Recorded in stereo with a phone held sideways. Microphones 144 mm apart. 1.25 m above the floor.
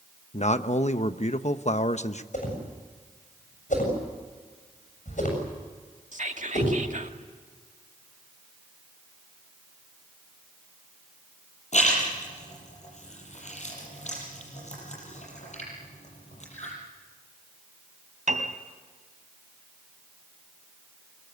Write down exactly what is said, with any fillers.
Not only were beautiful flowers and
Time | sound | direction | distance
0.3 | a man speaking | 55° left (ahead or behind) | 1.0 m
2.3 | a whoosh | 60° left (ahead or behind) | 7.5 m
6.1 | whispering | 60° right (ahead or behind) | 2 m
11.7 | a splash | 55° left (ahead or behind) | 7.5 m
18.3 | a piano | 65° right (ahead or behind) | 2 m